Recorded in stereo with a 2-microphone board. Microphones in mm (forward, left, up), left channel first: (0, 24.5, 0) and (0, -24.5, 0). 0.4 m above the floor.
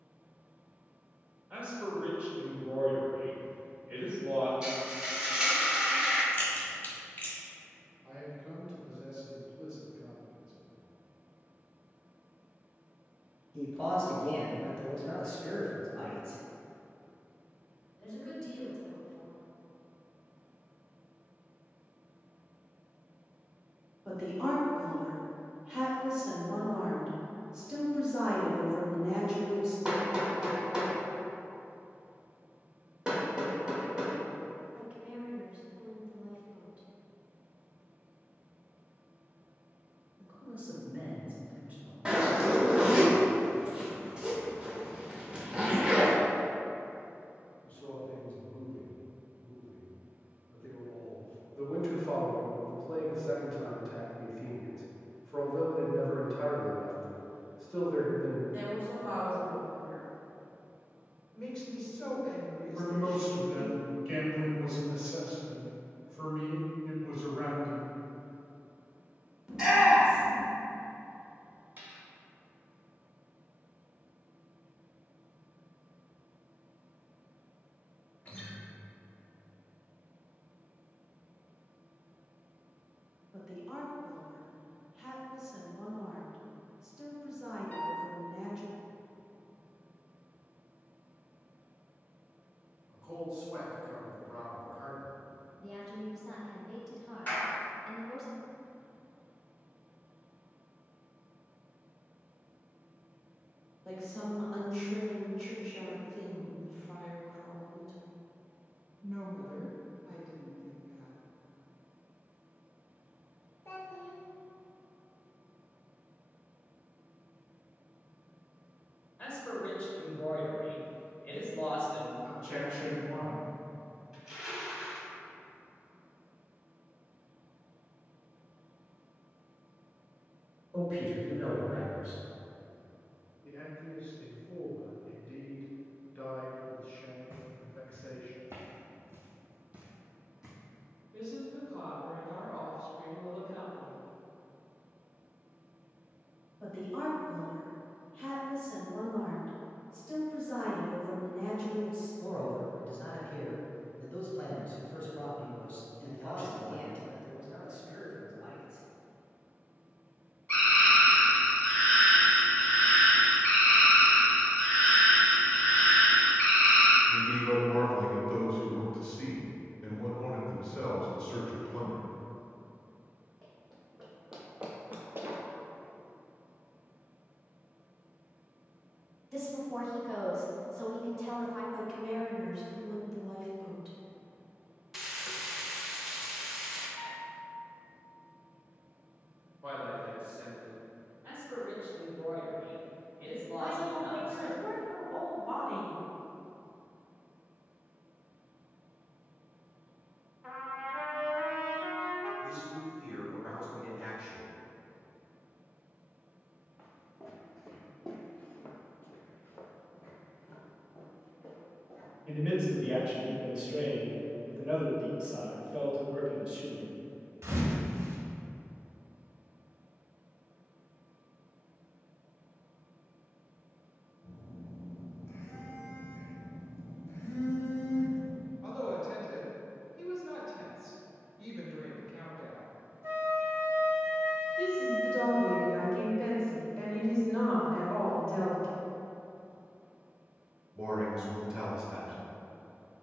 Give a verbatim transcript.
As for rich embroidery, it is lot. I have come to possess implicit confidence in you. He paused again, but there was not a stir from his bite. There's a good deal to hope for. But the art caller, hatless and one-armed, still presided over menageries. Like mariners pulling the lifeboat. The chorus of men is impersonal. You saw things moving, moving, but they were all... The winter following, the plague a second time attacked the Athenians, for although it had never entirely left them, still there had been... There was a lot of water. Makes me so angry. For the most of them, gambling was a necessity. For me, it was a remedy. Ass! But the art caller, hatless and one-armed, still presided over menagerie. A cold sweat covered the brow of the cardinal. The afternoon sun had baked it hard, and the horse... Like some unshriven churchyard thing, the friar crawled. No, Mother, I didn't think that. Daddy. As for rich embroidery, it is lost in... Objection one. Oh, Peter, you know what matters. The envious informer, indeed, died with shame and vexation. This is the clattering our offspring will account with. But the art caller, hatless and one-armed, still presided over menageries. Moreover, it does not appear that those planters whose first property was... He paused again, but there was not a stir from his bite. They gave up marveling at those who were to sea, and went on it themselves in search of plunder. This before he goes, so he can tell if I... Like mariners pulling the lifeboat. Twilight had descended. As for rich embroidery, it is lost in uncertainty. My little finger is worth your whole body. This new fear aroused me to action. In the midst of the action, he went astray, with another deep sigh, fell to work at his shoeing. Although attentive, he was not tense, even during the countdown. This is the doll baby I gave Betsy, and it is not at all delicate. Moorings will tell us that.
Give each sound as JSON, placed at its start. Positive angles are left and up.
{"t": 1.5, "sound": "a man speaking", "side_deg": -30, "distance_m": 1.3}
{"t": 4.6, "sound": "frying", "side_deg": -20, "distance_m": 0.7}
{"t": 6.3, "sound": "a crack", "side_deg": 35, "distance_m": 0.9}
{"t": 8.0, "sound": "a man speaking", "side_deg": -15, "distance_m": 1.1}
{"t": 13.5, "sound": "a man speaking", "side_deg": 10, "distance_m": 1.7}
{"t": 18.0, "sound": "a woman speaking", "side_deg": 5, "distance_m": 1.9}
{"t": 24.1, "sound": "a woman speaking", "side_deg": -15, "distance_m": 1.3}
{"t": 29.9, "sound": "hammering", "side_deg": -20, "distance_m": 1.0}
{"t": 34.7, "sound": "a woman speaking", "side_deg": -30, "distance_m": 0.8}
{"t": 40.2, "sound": "a man speaking", "side_deg": -30, "distance_m": 1.1}
{"t": 42.0, "sound": "a zipper", "side_deg": -20, "distance_m": 0.8}
{"t": 47.6, "sound": "a man speaking", "side_deg": 25, "distance_m": 1.9}
{"t": 51.5, "sound": "a man speaking", "side_deg": 0, "distance_m": 1.1}
{"t": 58.5, "sound": "a woman speaking", "side_deg": -30, "distance_m": 1.2}
{"t": 61.4, "sound": "a woman speaking", "side_deg": 10, "distance_m": 1.1}
{"t": 62.8, "sound": "a man speaking", "side_deg": -15, "distance_m": 1.6}
{"t": 69.5, "sound": "a shout", "side_deg": -15, "distance_m": 1.2}
{"t": 71.8, "sound": "a dropped coin", "side_deg": -40, "distance_m": 1.0}
{"t": 78.2, "sound": "a guitar", "side_deg": 25, "distance_m": 0.5}
{"t": 83.3, "sound": "a woman speaking", "side_deg": -10, "distance_m": 0.8}
{"t": 87.7, "sound": "a piano", "side_deg": 25, "distance_m": 0.8}
{"t": 92.9, "sound": "a man speaking", "side_deg": -15, "distance_m": 2.0}
{"t": 95.6, "sound": "a woman speaking", "side_deg": 0, "distance_m": 0.8}
{"t": 97.3, "sound": "a clap", "side_deg": 30, "distance_m": 1.8}
{"t": 103.8, "sound": "a woman speaking", "side_deg": 0, "distance_m": 1.4}
{"t": 109.0, "sound": "a woman speaking", "side_deg": -10, "distance_m": 0.8}
{"t": 113.7, "sound": "a child speaking", "side_deg": 45, "distance_m": 0.6}
{"t": 119.2, "sound": "a man speaking", "side_deg": 25, "distance_m": 1.2}
{"t": 122.2, "sound": "a man speaking", "side_deg": -10, "distance_m": 1.5}
{"t": 124.1, "sound": "crushing", "side_deg": -10, "distance_m": 1.0}
{"t": 130.7, "sound": "a man speaking", "side_deg": -20, "distance_m": 1.9}
{"t": 133.4, "sound": "a man speaking", "side_deg": 25, "distance_m": 1.4}
{"t": 137.3, "sound": "footsteps", "side_deg": -45, "distance_m": 1.3}
{"t": 141.1, "sound": "a woman speaking", "side_deg": -10, "distance_m": 1.2}
{"t": 146.6, "sound": "a woman speaking", "side_deg": 10, "distance_m": 1.8}
{"t": 152.2, "sound": "a man speaking", "side_deg": 30, "distance_m": 1.0}
{"t": 156.0, "sound": "a man speaking", "side_deg": -20, "distance_m": 1.2}
{"t": 160.5, "sound": "a scream", "side_deg": 35, "distance_m": 0.9}
{"t": 167.1, "sound": "a man speaking", "side_deg": 15, "distance_m": 1.1}
{"t": 173.4, "sound": "running footsteps", "side_deg": 5, "distance_m": 1.5}
{"t": 179.3, "sound": "a woman speaking", "side_deg": 5, "distance_m": 1.6}
{"t": 181.7, "sound": "a woman speaking", "side_deg": -5, "distance_m": 1.2}
{"t": 184.9, "sound": "frying", "side_deg": -5, "distance_m": 0.7}
{"t": 187.0, "sound": "a piano", "side_deg": 35, "distance_m": 1.2}
{"t": 189.6, "sound": "a man speaking", "side_deg": -30, "distance_m": 1.5}
{"t": 191.2, "sound": "a man speaking", "side_deg": -35, "distance_m": 1.7}
{"t": 193.6, "sound": "a woman speaking", "side_deg": 5, "distance_m": 0.9}
{"t": 200.4, "sound": "a trumpet", "side_deg": -15, "distance_m": 0.8}
{"t": 202.4, "sound": "a man speaking", "side_deg": -15, "distance_m": 1.7}
{"t": 206.8, "sound": "footsteps", "side_deg": -5, "distance_m": 1.4}
{"t": 212.3, "sound": "a man speaking", "side_deg": -20, "distance_m": 1.1}
{"t": 217.4, "sound": "a thud", "side_deg": -70, "distance_m": 0.6}
{"t": 224.2, "sound": "a phone buzzing", "side_deg": 60, "distance_m": 0.6}
{"t": 228.6, "sound": "a woman speaking", "side_deg": 0, "distance_m": 0.9}
{"t": 233.0, "sound": "a flute", "side_deg": -55, "distance_m": 0.8}
{"t": 234.6, "sound": "a woman speaking", "side_deg": 15, "distance_m": 1.1}
{"t": 240.8, "sound": "a man speaking", "side_deg": -15, "distance_m": 1.1}